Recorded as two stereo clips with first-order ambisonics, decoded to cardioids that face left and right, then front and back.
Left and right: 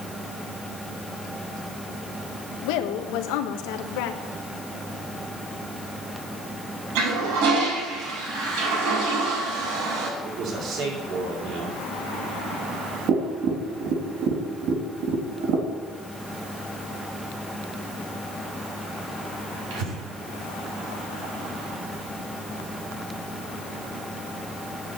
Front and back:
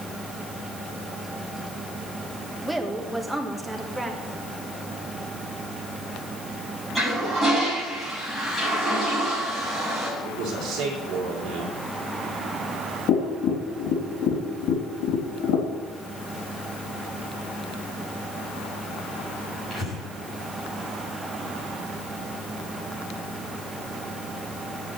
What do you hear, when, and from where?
2.6 s a woman speaking: 95° left, 1.4 m
7.0 s a toilet flushing: 90° right, 6.5 m
10.2 s a man speaking: 135° right, 4.5 m
13.1 s tapping: 40° right, 2.5 m
19.7 s breathing: 75° right, 6.5 m